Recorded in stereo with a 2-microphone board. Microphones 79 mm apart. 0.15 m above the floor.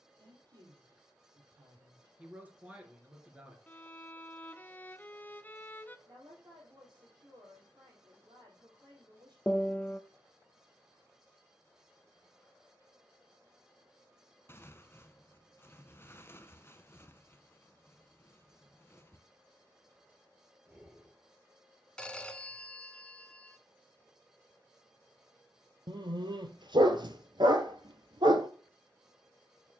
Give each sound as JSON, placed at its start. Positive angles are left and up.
{"t": 0.2, "sound": "a woman speaking", "side_deg": -60, "distance_m": 5.0}
{"t": 2.2, "sound": "a man speaking", "side_deg": -15, "distance_m": 3.0}
{"t": 3.7, "sound": "a violin", "side_deg": 25, "distance_m": 0.6}
{"t": 6.1, "sound": "a woman speaking", "side_deg": -65, "distance_m": 5.0}
{"t": 9.5, "sound": "a piano", "side_deg": 15, "distance_m": 0.7}
{"t": 14.5, "sound": "tearing paper", "side_deg": 30, "distance_m": 0.9}
{"t": 20.7, "sound": "breathing", "side_deg": -15, "distance_m": 3.5}
{"t": 22.0, "sound": "a phone ringing", "side_deg": 10, "distance_m": 1.0}
{"t": 25.9, "sound": "a dog barking", "side_deg": -70, "distance_m": 1.1}